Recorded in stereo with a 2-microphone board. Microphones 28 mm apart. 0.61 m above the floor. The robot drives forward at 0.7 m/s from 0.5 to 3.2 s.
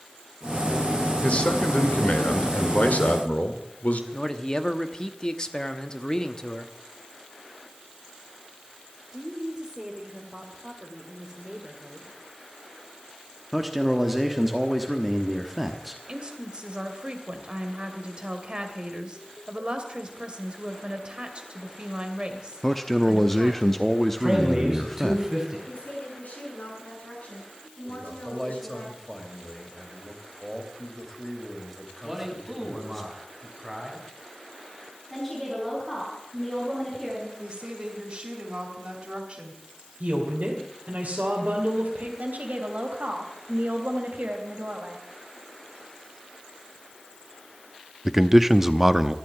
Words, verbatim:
His second in command and vice admiral was... Nor did he ever repeat the experiment of reading to her. Do you mean to say that you have bought property in this neighborhood? Such generalizations always remain mere facts. Instances are frequent, I am happy to tell cat haters, of illustrious persons who have been attached to the feline race. Such generalizations always remain mere facts. The lights on finally, and looked all through the three rooms that come What a fool am I? He cried. Then she gave a low cough, and the old woman appeared. They say that you're shooting off in that direction. He opened it, and I saw a bundle of paper. Then she gave a low cough, and the old woman appeared in the doorway. The conditions of modern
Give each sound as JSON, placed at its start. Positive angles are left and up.
{"t": 1.2, "sound": "a man speaking", "side_deg": 50, "distance_m": 2.0}
{"t": 4.1, "sound": "a man speaking", "side_deg": 25, "distance_m": 0.9}
{"t": 9.1, "sound": "a woman speaking", "side_deg": -30, "distance_m": 2.5}
{"t": 13.5, "sound": "a man speaking", "side_deg": -5, "distance_m": 1.1}
{"t": 16.1, "sound": "a woman speaking", "side_deg": -40, "distance_m": 2.5}
{"t": 22.6, "sound": "a man speaking", "side_deg": 15, "distance_m": 0.7}
{"t": 24.2, "sound": "a man speaking", "side_deg": -25, "distance_m": 4.5}
{"t": 25.7, "sound": "a woman speaking", "side_deg": 65, "distance_m": 8.0}
{"t": 27.9, "sound": "a man speaking", "side_deg": 10, "distance_m": 2.5}
{"t": 32.0, "sound": "a man speaking", "side_deg": -15, "distance_m": 4.5}
{"t": 35.1, "sound": "a woman speaking", "side_deg": 10, "distance_m": 5.0}
{"t": 37.4, "sound": "a woman speaking", "side_deg": -35, "distance_m": 3.0}
{"t": 40.0, "sound": "a woman speaking", "side_deg": -60, "distance_m": 2.5}
{"t": 42.2, "sound": "a woman speaking", "side_deg": -75, "distance_m": 3.0}
{"t": 48.0, "sound": "a man speaking", "side_deg": -15, "distance_m": 0.5}